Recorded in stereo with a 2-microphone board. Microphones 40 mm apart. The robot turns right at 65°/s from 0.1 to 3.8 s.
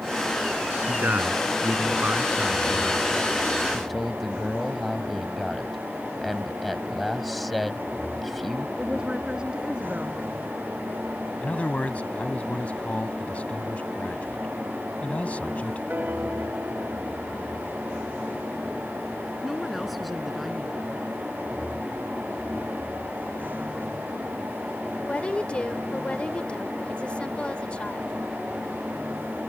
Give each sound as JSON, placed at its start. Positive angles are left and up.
{"t": 0.9, "sound": "a man speaking", "azimuth_deg": -130}
{"t": 3.7, "sound": "a man speaking", "side_deg": -5}
{"t": 8.8, "sound": "a woman speaking", "side_deg": -20}
{"t": 11.4, "sound": "a man speaking", "side_deg": 35}
{"t": 15.9, "sound": "a piano", "side_deg": -60}
{"t": 19.4, "sound": "a woman speaking", "side_deg": 0}
{"t": 25.1, "sound": "a woman speaking", "side_deg": 30}